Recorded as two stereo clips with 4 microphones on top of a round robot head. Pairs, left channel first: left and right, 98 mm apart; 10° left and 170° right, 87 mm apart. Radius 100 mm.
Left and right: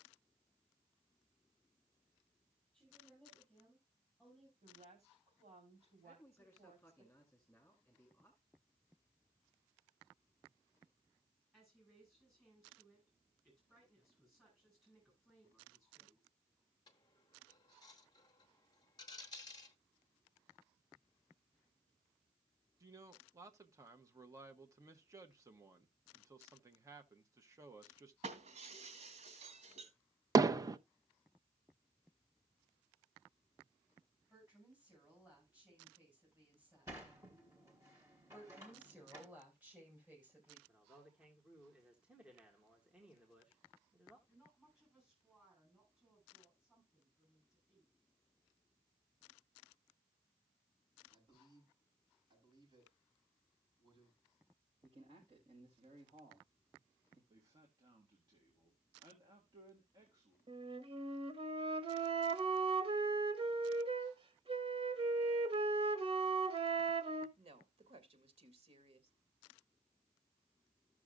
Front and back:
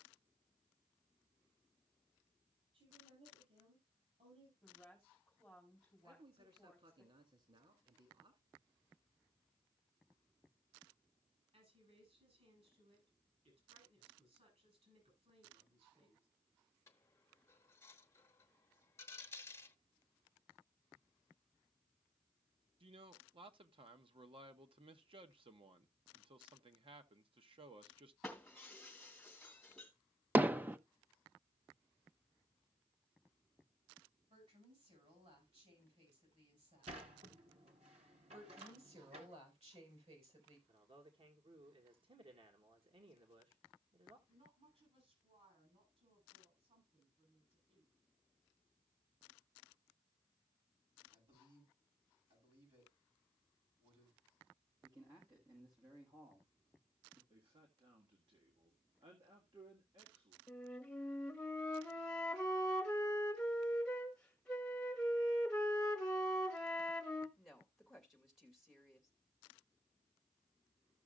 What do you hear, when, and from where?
2.7 s a woman speaking: 175° left, 7.5 m
4.6 s a woman speaking: 90° right, 3.5 m
6.0 s a man speaking: 165° left, 2.5 m
11.5 s a woman speaking: straight behind, 7 m
16.9 s a dropped coin: 55° left, 0.6 m
22.8 s a man speaking: 150° right, 1.0 m
28.2 s breaking glass: 85° right, 3 m
30.4 s hammering: 115° right, 0.6 m
34.3 s a woman speaking: 170° right, 7.5 m
36.9 s a sliding door: 160° right, 1.2 m
38.3 s a woman speaking: 170° right, 5 m
40.7 s a man speaking: 170° right, 1.6 m
44.3 s a woman speaking: straight behind, 8.5 m
51.1 s a man speaking: 140° right, 6.5 m
54.8 s a man speaking: 130° right, 5 m
57.3 s a man speaking: 140° right, 1.9 m
60.5 s a flute: 75° right, 1.7 m
67.4 s a woman speaking: 85° right, 2 m